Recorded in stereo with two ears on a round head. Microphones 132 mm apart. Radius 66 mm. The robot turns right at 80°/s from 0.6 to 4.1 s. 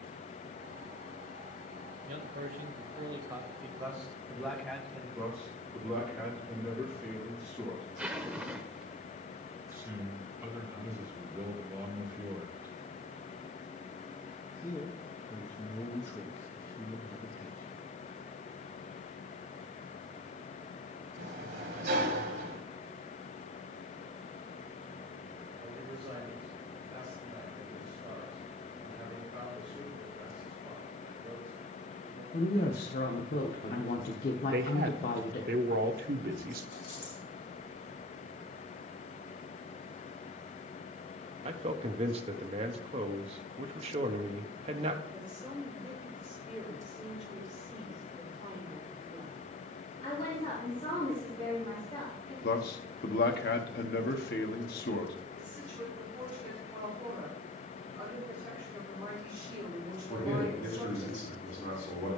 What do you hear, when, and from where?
2.1 s a man speaking: 120° right, 1.2 m; by 3.7 s 10° left, 1.2 m
3.8 s a man speaking: 20° right (ahead or behind), 1.7 m; by 5.0 s 5° left (ahead or behind), 1.7 m
5.2 s a man speaking: 5° right (ahead or behind), 4 m
8.0 s a zipper: 10° right (ahead or behind), 0.7 m
9.7 s a man speaking: 15° right (ahead or behind), 1.2 m
14.6 s a man speaking: 15° left (ahead or behind), 0.8 m
21.2 s a sliding door: 65° right (ahead or behind), 1.0 m
25.6 s a man speaking: 5° right (ahead or behind), 4.5 m
32.3 s a woman speaking: 60° left (ahead or behind), 1.1 m
34.5 s a man speaking: 65° right (ahead or behind), 1.0 m
36.7 s a dropped coin: 30° left (ahead or behind), 5 m
41.5 s a man speaking: 40° right (ahead or behind), 0.8 m
45.1 s a woman speaking: 5° right (ahead or behind), 5.5 m
50.0 s a woman speaking: 30° left (ahead or behind), 3.5 m
52.4 s a man speaking: 70° left (ahead or behind), 1.2 m
55.4 s a woman speaking: 10° right (ahead or behind), 5 m
60.1 s a man speaking: 20° left (ahead or behind), 4 m